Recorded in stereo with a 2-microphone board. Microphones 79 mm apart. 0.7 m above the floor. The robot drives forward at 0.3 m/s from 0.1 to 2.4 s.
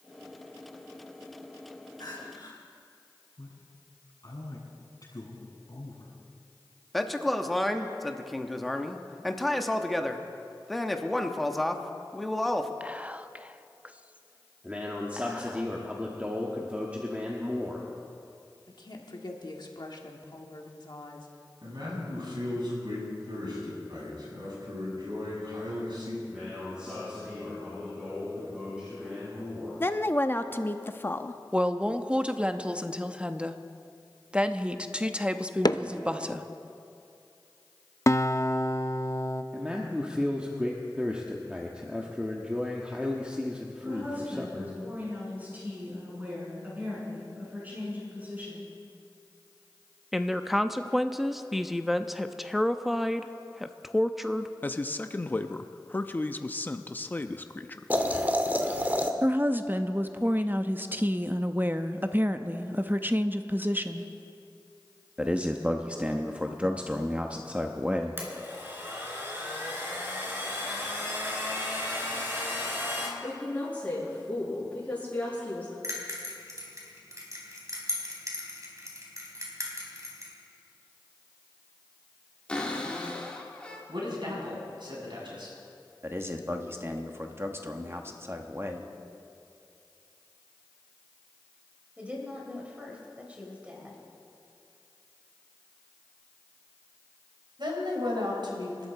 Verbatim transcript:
I like to go over. Fetch a clothesline, said the king to his army, and tie us all together. Then if one falls off, we will all fall. The man on subsidy or public dole could vote to demand more. I can't forget the expression in Paul Bergen's eyes. A man who feels great thirst at night after enjoying highly seen man on subsidy or public dole could vote to demand more. Then they went out to meet the foe. Boil one quart of lentils until tender. Then heat two tablespoonfuls of butter. A man who feels great thirst at night after enjoying highly seasoned food for supper. Was pouring out his tea unaware, apparently, of her change of position. In their consequences, these events have terrified, have tortured. As his second labor, Hercules was sent to slay this creature. Her husband was pouring out his tea unaware, apparently, of her change of position. That is his buggy standing before the drugstore on the opposite side of the way. We cannot say a fool, because Sviazhsky was... What is apple? Said the Duchess. That is his buggy standing before the drugstore on the opposite side of the way. They did not know at first that she was dead. Then they went out to meet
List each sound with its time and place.
2.0 s crying: 55° left (ahead or behind), 4 m
3.4 s a man speaking: 50° left (ahead or behind), 7 m
6.9 s a man speaking: centre (ahead or behind), 1.0 m
12.8 s whispering: 20° right (ahead or behind), 0.6 m
14.6 s a man speaking: 20° right (ahead or behind), 1.4 m
18.7 s a woman speaking: 60° left (ahead or behind), 1.8 m
21.6 s a man speaking: 65° right (ahead or behind), 7 m
26.3 s a man speaking: 15° right (ahead or behind), 7 m
29.8 s a woman speaking: 25° left (ahead or behind), 0.7 m
31.5 s a woman speaking: 15° right (ahead or behind), 0.6 m
35.6 s hammering: 55° left (ahead or behind), 0.5 m
38.1 s a guitar: 40° left (ahead or behind), 0.5 m
39.5 s a man speaking: 15° right (ahead or behind), 1.2 m
43.8 s a woman speaking: 20° right (ahead or behind), 6.5 m
50.1 s a woman speaking: 5° right (ahead or behind), 0.5 m
54.6 s a man speaking: 20° left (ahead or behind), 0.6 m
57.9 s boiling: 20° right (ahead or behind), 1.0 m
59.2 s a woman speaking: 25° right (ahead or behind), 0.6 m
65.2 s a man speaking: 15° right (ahead or behind), 0.7 m
68.2 s a blender: 25° right (ahead or behind), 3.5 m
73.2 s a woman speaking: 20° left (ahead or behind), 7 m
75.8 s a bell: 40° right (ahead or behind), 3.5 m
82.5 s a cupboard door: 15° left (ahead or behind), 2 m
83.9 s a man speaking: 75° right (ahead or behind), 6.5 m
86.0 s a man speaking: 30° right (ahead or behind), 1.2 m
92.0 s a woman speaking: 15° right (ahead or behind), 4 m
97.6 s a woman speaking: 70° right (ahead or behind), 3.5 m